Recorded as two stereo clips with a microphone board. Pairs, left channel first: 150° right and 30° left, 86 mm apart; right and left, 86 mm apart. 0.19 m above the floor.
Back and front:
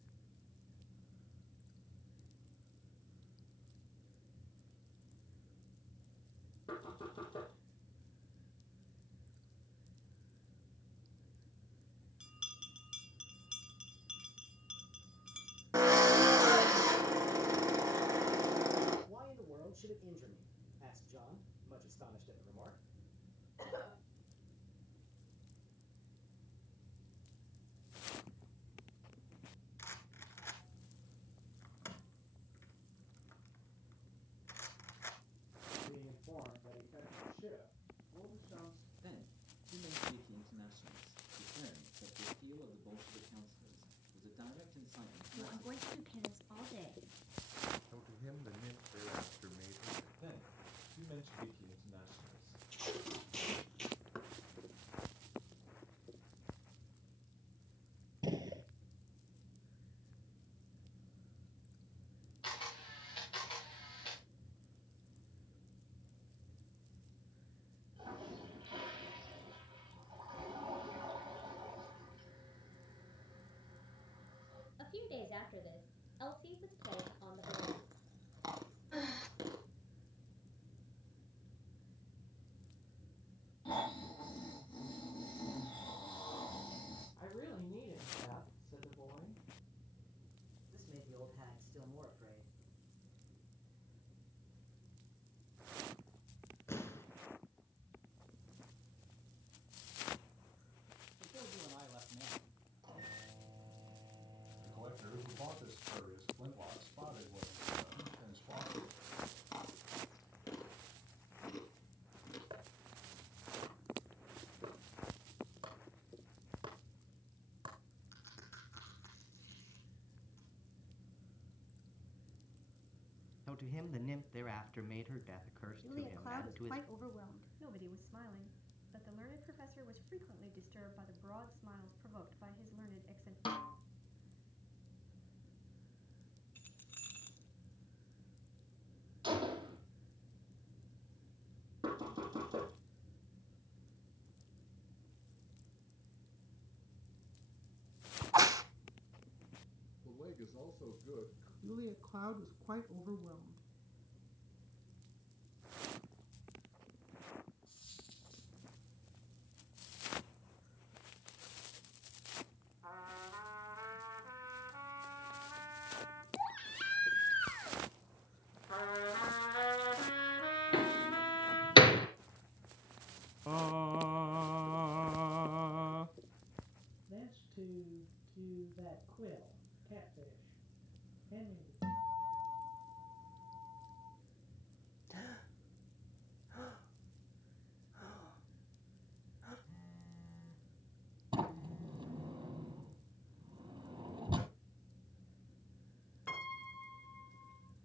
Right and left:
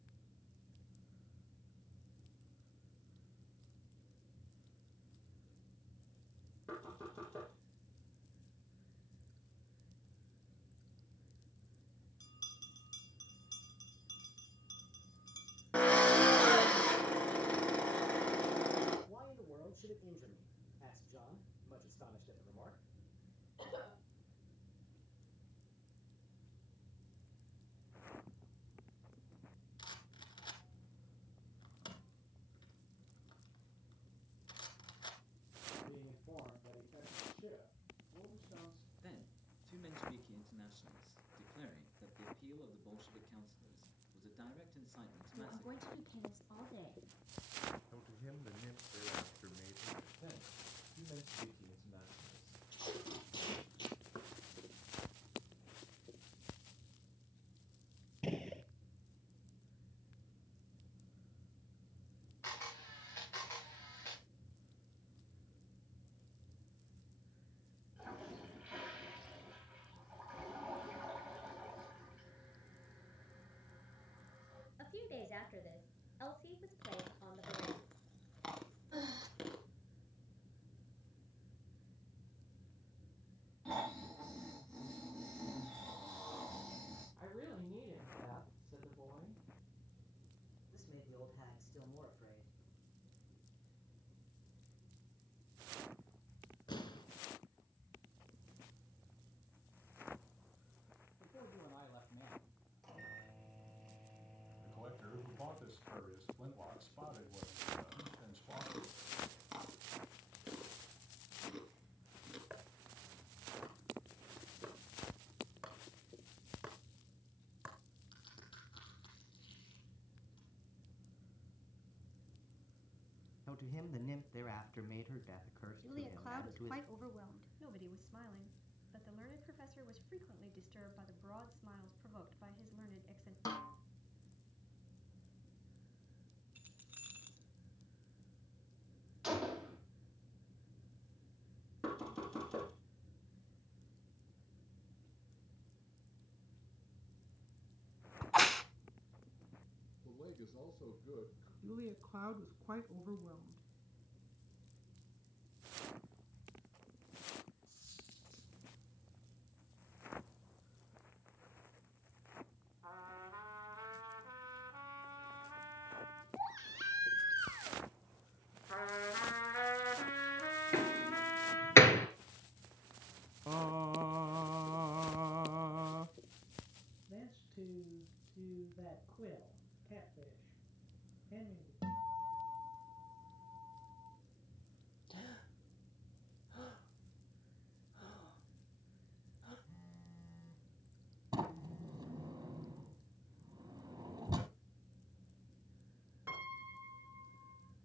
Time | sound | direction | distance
6.7 | knocking | 165° right | 7 m
12.2 | a bell | 50° right | 0.9 m
15.7 | a drill | 20° right | 3 m
19.1 | a man speaking | 25° right | 8 m
23.6 | a cough | 95° right | 6 m
29.8 | a rattle | 90° right | 1.4 m
35.8 | a man speaking | 105° right | 4 m
39.0 | a man speaking | straight ahead | 3.5 m
45.4 | a woman speaking | 55° right | 2.5 m
47.9 | a man speaking | 25° right | 2 m
50.2 | a man speaking | 35° right | 7 m
52.7 | tape being pulled | 65° right | 4 m
54.1 | knocking | 75° right | 1.4 m
58.2 | a gunshot | 5° right | 1.0 m
62.4 | a camera shutter | 150° right | 8 m
68.0 | a toilet flushing | 10° left | 5.5 m
74.8 | a woman speaking | 150° right | 2.5 m
76.8 | chewing | 10° right | 2.0 m
78.9 | breathing | 125° left | 1.3 m
83.7 | snoring | 170° right | 8 m
87.2 | a woman speaking | 165° left | 8 m
90.7 | a man speaking | 35° right | 8 m
96.7 | an explosion | 95° right | 1.6 m
101.2 | a man speaking | 40° right | 5 m
102.8 | a microwave | 5° right | 3.5 m
104.6 | a man speaking | 5° left | 6 m
107.9 | chewing | 170° left | 2.5 m
112.5 | chopping | 10° left | 4 m
118.1 | a crack | 90° right | 4.5 m
123.5 | a man speaking | 75° right | 1.6 m
125.8 | a woman speaking | 175° right | 1.5 m
127.6 | a woman speaking | 15° left | 1.5 m
133.4 | a snare drum | 140° right | 3 m
136.6 | keys jangling | 150° left | 1.1 m
139.2 | a gunshot | 10° left | 3 m
141.8 | knocking | 10° right | 5 m
148.2 | a crack | straight ahead | 0.6 m
150.1 | a man speaking | 110° right | 3 m
151.6 | a woman speaking | 40° left | 1.4 m
157.7 | a dropped coin | 155° right | 9.5 m
162.8 | a trumpet | 65° left | 1.8 m
166.3 | a baby crying | 140° left | 1.6 m
168.7 | a trumpet | 140° right | 2.0 m
170.7 | a door slam | 145° right | 2.0 m
173.5 | singing | 85° left | 0.6 m
177.1 | a man speaking | 10° right | 3 m
181.8 | a guitar | 65° left | 1.5 m
185.1 | a gasp | 85° right | 2.5 m
189.7 | a phone buzzing | 110° right | 1.8 m
191.3 | a sliding door | 50° left | 1.9 m
196.3 | a piano | 150° left | 2.5 m